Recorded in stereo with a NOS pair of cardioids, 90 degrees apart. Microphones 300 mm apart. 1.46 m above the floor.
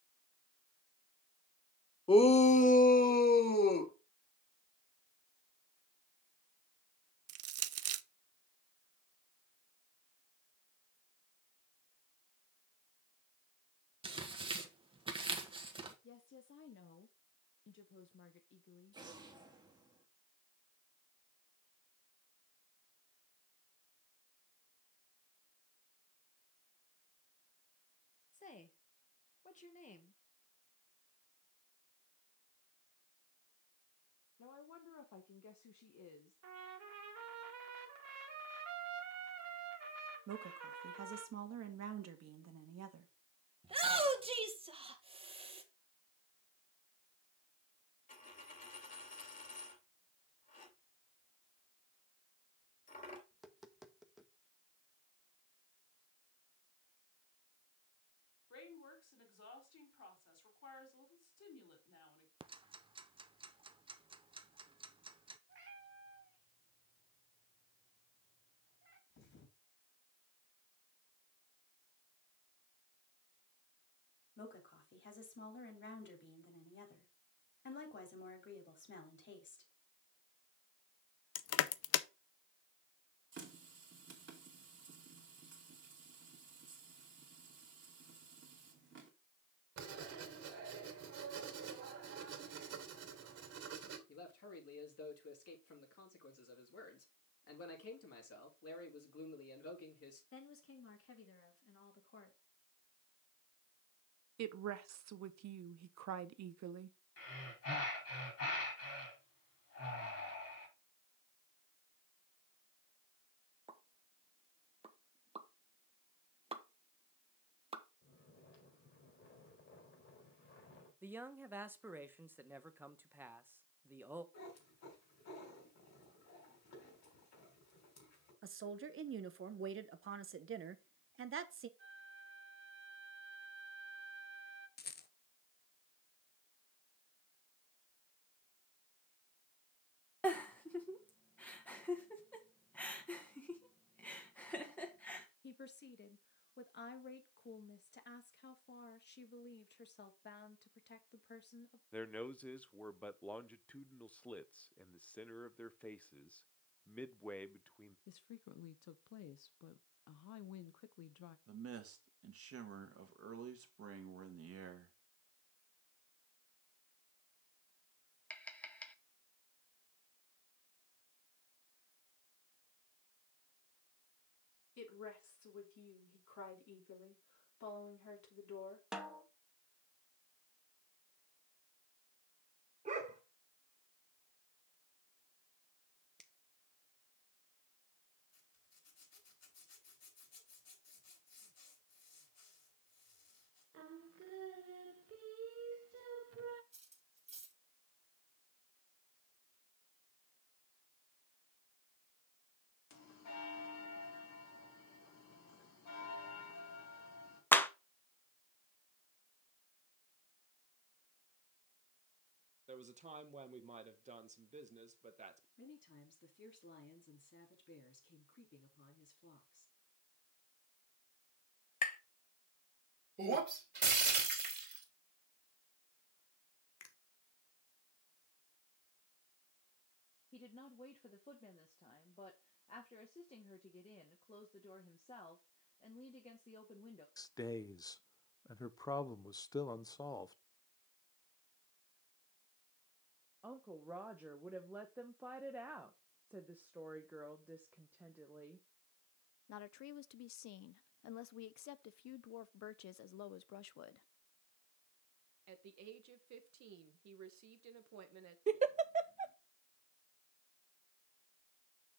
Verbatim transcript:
Ooh. Yes, yes, I know, interposed Margaret eagerly. Say, what's your name? Now I wonder if I can guess who she is. Mocha coffee has a smaller and rounder bean than any other. Oh, jeez! Brain work's an exhausting process, requires a little stimulant now and again. Mocha coffee has a smaller and rounder bean than any other, and likewise a more agreeable smell and taste. He left hurriedly as though to escape from the consequences of his words, and when I came to myself, Larry was gloomily invoking his... Then was King Mark heavy thereof, and all the court. It rests with you, he cried eagerly. The young have aspirations that never come to pass. The old... A soldier in uniform waited upon us at dinner, and that seemed... He proceeded, with irate coolness, to ask how far she believed herself bound to protect the person of... Their noses were but longitudinal slits in the center of their faces, midway between... This frequently took place, but a high wind quickly dry... The mist and shimmer of early spring were in the air. It rests with you, he cried eagerly, following her to the door. I'm gonna be surprised. There was a time when we might have done some business, but that's... Many times the fierce lions and savage bears came creeping upon his flocks. Whoops! He did not wait for the footman this time, but, after assisting her to get in, closed the door himself and leaned against the open window. Days, and her problem was still unsolved. Uncle Roger would have let them fight it out, said the story girl discontentedly. Not a tree was to be seen, unless we accept a few dwarf birches as low as brushwood. At the age of fifteen, he received an appointment at...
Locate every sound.
2.1 s a shout: 15° left, 1.1 m; by 3.9 s 35° left, 2.5 m
7.3 s crushing: 50° right, 0.6 m
14.0 s tearing paper: 15° right, 1.9 m
16.0 s a woman speaking: 40° left, 1.2 m
18.9 s an explosion: 15° right, 2.5 m
28.3 s a woman speaking: 25° left, 2.0 m
34.4 s a woman speaking: 65° left, 1.5 m
36.4 s a trumpet: 60° right, 2.5 m
40.3 s a woman speaking: 60° right, 1.9 m
43.6 s a shout: 20° right, 2.0 m
48.1 s a dropped coin: 25° left, 3 m
53.3 s tapping: straight ahead, 1.3 m
58.5 s a woman speaking: 55° left, 4.5 m
62.4 s ticking: 15° right, 0.7 m
65.5 s a cat meowing: 40° right, 3.5 m
69.1 s a thud: 60° left, 4 m
74.4 s a woman speaking: 40° left, 3.5 m
81.3 s crushing: 60° left, 0.6 m
83.3 s a running tap: 40° right, 2.5 m
89.8 s writing: 60° right, 2.5 m
94.1 s a man speaking: 50° left, 3.5 m
100.3 s a woman speaking: 45° left, 3 m
104.4 s a woman speaking: 65° right, 1.0 m
107.2 s breathing: 50° left, 4.5 m
113.7 s a pop: 20° right, 1.3 m
118.0 s snoring: 40° left, 3.5 m
121.0 s a man speaking: 5° right, 1.2 m
124.3 s a cat meowing: 65° left, 4 m
128.4 s a woman speaking: 45° right, 1.2 m
131.8 s a flute: 45° right, 1.0 m
134.8 s a rattle: 35° left, 1.0 m
140.2 s a giggle: 5° left, 1.9 m
145.4 s a woman speaking: 35° left, 1.6 m
151.9 s a man speaking: 5° left, 0.8 m
158.1 s a woman speaking: 70° left, 0.7 m
161.5 s a man speaking: 50° right, 1.9 m
168.3 s tapping: 5° left, 1.0 m
174.8 s a woman speaking: 70° left, 3.5 m
178.9 s a snare drum: straight ahead, 2 m
182.8 s a dog barking: 25° right, 2.5 m
186.2 s a finger snap: straight ahead, 1.3 m
188.3 s a zipper: 55° left, 4 m
193.7 s singing: 50° right, 0.8 m
196.7 s cutlery clinking: 25° right, 3 m
202.9 s a bell: 60° left, 3.5 m
207.5 s a clap: 5° left, 0.8 m
212.7 s a man speaking: 25° right, 1.6 m
215.6 s a woman speaking: 40° left, 3.5 m
221.8 s tapping: 30° left, 1.1 m
223.2 s breaking glass: 35° right, 3 m
226.8 s a finger snap: 55° left, 1.5 m
230.3 s a woman speaking: 20° left, 1.6 m
237.2 s a man speaking: 10° left, 0.7 m
243.4 s a woman speaking: 5° right, 1.1 m
249.5 s a woman speaking: 70° left, 0.6 m
255.5 s a woman speaking: 65° right, 1.5 m
258.5 s a giggle: 25° right, 0.6 m